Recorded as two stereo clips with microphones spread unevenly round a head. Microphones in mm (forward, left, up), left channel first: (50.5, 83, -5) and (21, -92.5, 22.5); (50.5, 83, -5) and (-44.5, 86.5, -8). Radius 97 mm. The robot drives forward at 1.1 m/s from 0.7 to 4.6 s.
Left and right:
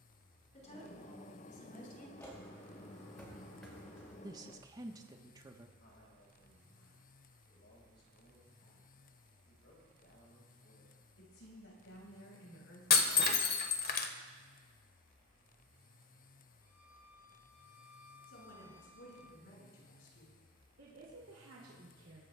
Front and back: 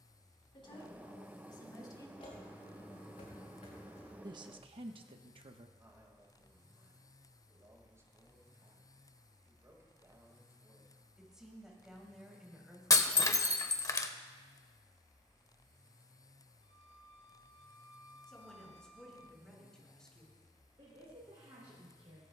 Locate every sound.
0.5 s a woman speaking: 30° left, 4.5 m; by 2.1 s 45° left, 3 m
2.2 s footsteps: 5° left, 4.5 m; by 4.1 s 10° right, 4 m
4.2 s a woman speaking: 170° right, 0.7 m; by 5.7 s 175° right, 1.0 m
5.8 s a man speaking: 120° left, 4.5 m
11.2 s a woman speaking: 95° left, 5.5 m
12.9 s breaking glass: 45° left, 1.2 m
16.6 s a violin: 25° right, 4 m
18.3 s a woman speaking: 80° left, 7 m
20.8 s a woman speaking: 125° right, 2.5 m